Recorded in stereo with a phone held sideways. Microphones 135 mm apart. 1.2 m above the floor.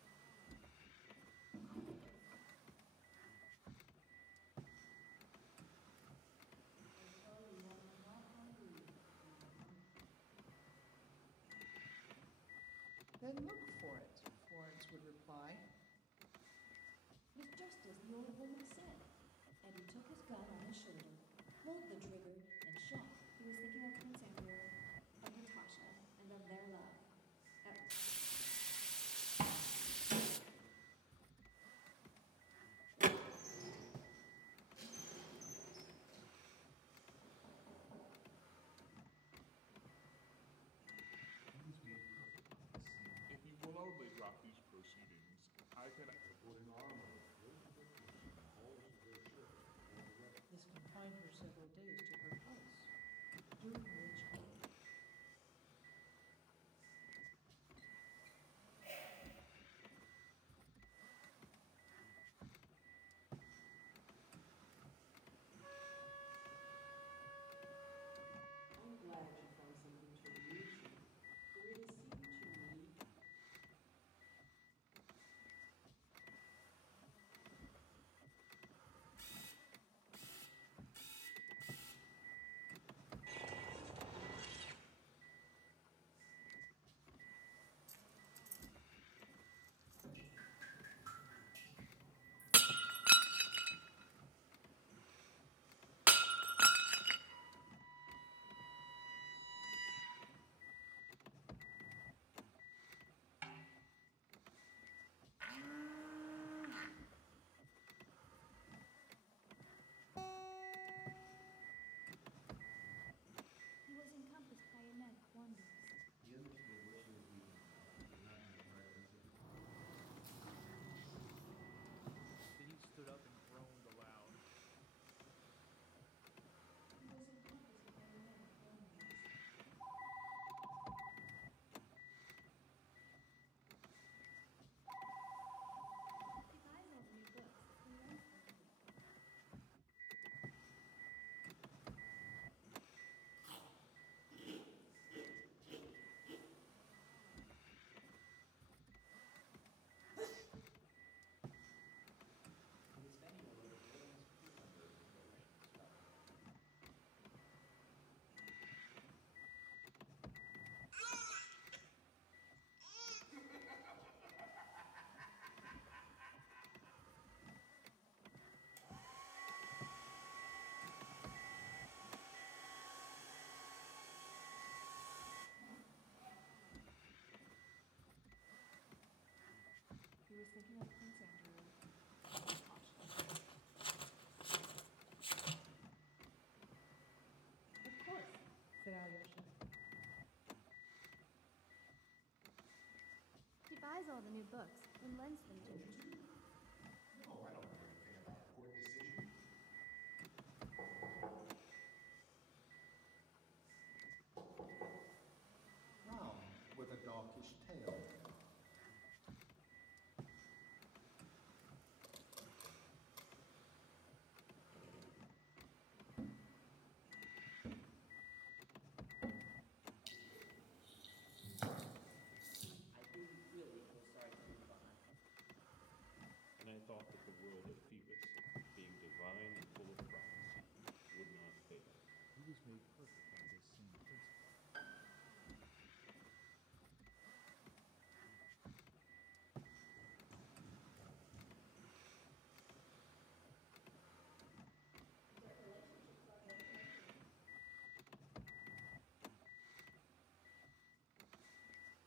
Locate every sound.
1.5 s a drawer: centre (ahead or behind), 0.7 m
7.0 s a woman speaking: 35° right (ahead or behind), 3 m
13.2 s a woman speaking: 30° right (ahead or behind), 1.5 m
17.4 s a woman speaking: 55° right (ahead or behind), 2.5 m
23.4 s a woman speaking: 70° right (ahead or behind), 2.5 m
27.9 s frying: 5° left (ahead or behind), 0.8 m
29.4 s a door slam: 70° right (ahead or behind), 1.0 m
33.2 s dishes clattering: 25° left (ahead or behind), 9 m
37.2 s knocking: 40° left (ahead or behind), 9 m
41.5 s a man speaking: 90° right, 7.5 m
43.3 s a woman speaking: 45° right (ahead or behind), 1.3 m
46.2 s a man speaking: 50° right (ahead or behind), 2.5 m
50.5 s a woman speaking: 45° right (ahead or behind), 2 m
54.3 s a drawer: 40° left (ahead or behind), 3 m
58.8 s a whoosh: 55° left (ahead or behind), 4 m
65.6 s a flute: 5° left (ahead or behind), 7.5 m
68.8 s a woman speaking: 45° right (ahead or behind), 2.5 m
79.2 s a camera shutter: 20° left (ahead or behind), 1.7 m
83.3 s a whoosh: 45° right (ahead or behind), 2.0 m
87.9 s keys jangling: 20° right (ahead or behind), 0.5 m
90.0 s dripping: 25° right (ahead or behind), 1.8 m
92.5 s breaking glass: 10° right (ahead or behind), 0.6 m
97.3 s a trumpet: 45° left (ahead or behind), 3.5 m
103.4 s a snare drum: 15° right (ahead or behind), 2 m
105.4 s a blender: 10° right (ahead or behind), 1.5 m
110.2 s a guitar: 20° left (ahead or behind), 0.5 m
113.9 s a woman speaking: 10° left (ahead or behind), 1.4 m
116.2 s a man speaking: 75° right (ahead or behind), 8 m
119.4 s footsteps: 25° left (ahead or behind), 4.5 m; by 122.5 s 30° left (ahead or behind), 7 m
122.6 s a man speaking: 10° left (ahead or behind), 0.7 m
127.0 s a woman speaking: 40° right (ahead or behind), 5.5 m
129.6 s a phone ringing: centre (ahead or behind), 0.7 m
136.5 s a woman speaking: 80° right, 1.8 m
143.4 s chewing: 70° right (ahead or behind), 4.5 m
150.2 s a sneeze: 25° right (ahead or behind), 0.9 m
152.9 s a man speaking: 10° right (ahead or behind), 3.5 m
160.9 s a baby crying: 40° right (ahead or behind), 1.3 m
163.3 s laughter: 5° right (ahead or behind), 3.5 m
168.8 s a hair dryer: 20° right (ahead or behind), 1.4 m
175.6 s sawing: 65° right (ahead or behind), 2.5 m
180.3 s a woman speaking: 10° left (ahead or behind), 1.5 m
182.2 s scissors: 40° left (ahead or behind), 0.6 m
187.8 s a woman speaking: 75° left (ahead or behind), 0.9 m
193.7 s a woman speaking: 25° right (ahead or behind), 0.8 m
195.4 s a man speaking: 5° left (ahead or behind), 9.5 m
200.8 s knocking: 70° right (ahead or behind), 3 m
206.0 s a man speaking: 25° right (ahead or behind), 2.5 m
207.9 s dripping: 35° left (ahead or behind), 1.8 m
214.7 s a gunshot: 20° right (ahead or behind), 3 m
216.2 s a thud: 10° right (ahead or behind), 0.8 m
220.1 s crushing: centre (ahead or behind), 4 m
222.9 s a man speaking: 70° right (ahead or behind), 3 m
226.6 s a man speaking: 55° left (ahead or behind), 1.4 m
232.3 s a man speaking: 35° right (ahead or behind), 0.6 m
234.7 s a piano: 45° right (ahead or behind), 2.5 m
240.0 s knocking: 45° left (ahead or behind), 10 m
245.4 s a woman speaking: 80° right, 4.5 m